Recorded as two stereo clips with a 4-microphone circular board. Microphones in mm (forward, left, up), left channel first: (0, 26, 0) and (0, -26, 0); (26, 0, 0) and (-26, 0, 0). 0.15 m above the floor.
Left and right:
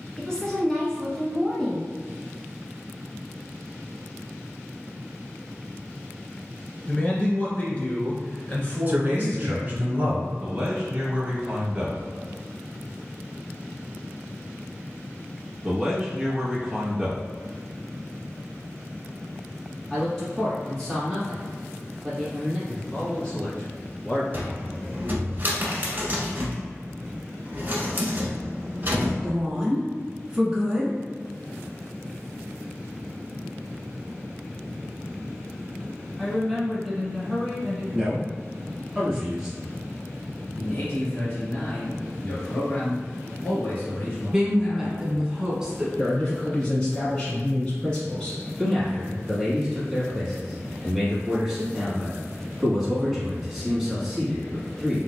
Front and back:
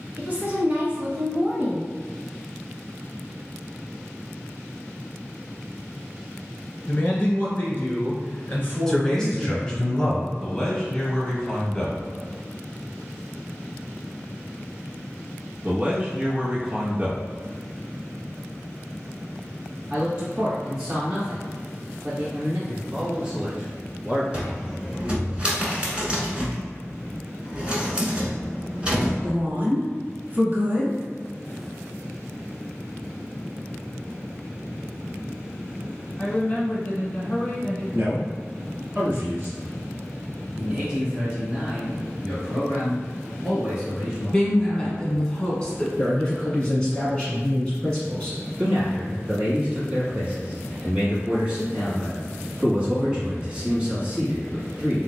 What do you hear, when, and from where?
0.2 s a woman speaking: 155° left, 1.3 m
6.9 s a man speaking: 40° left, 1.5 m
8.9 s a man speaking: 70° right, 1.8 m
10.4 s a man speaking: 60° right, 1.1 m
15.6 s a man speaking: straight behind, 1.2 m
19.9 s a man speaking: 175° left, 1.3 m
22.7 s a man speaking: 135° left, 1.1 m
24.3 s a cupboard door: 120° right, 1.1 m
29.2 s a woman speaking: 165° right, 1.3 m
36.2 s a woman speaking: 5° left, 1.6 m
37.9 s a man speaking: 155° right, 1.5 m
40.6 s a man speaking: 115° left, 2.0 m
44.3 s a woman speaking: 40° right, 1.0 m
46.0 s a man speaking: 50° left, 1.4 m
48.6 s a man speaking: 175° left, 1.6 m